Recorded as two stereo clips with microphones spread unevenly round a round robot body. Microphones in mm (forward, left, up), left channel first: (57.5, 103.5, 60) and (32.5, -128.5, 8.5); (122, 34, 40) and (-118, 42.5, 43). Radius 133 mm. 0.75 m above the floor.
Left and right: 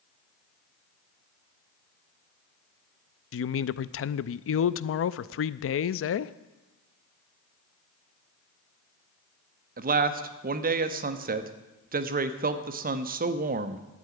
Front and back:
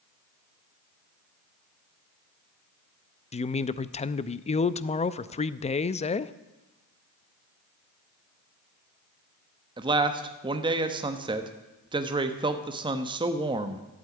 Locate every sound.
3.3 s a man speaking: 55° left, 0.6 m
9.8 s a man speaking: 115° right, 1.0 m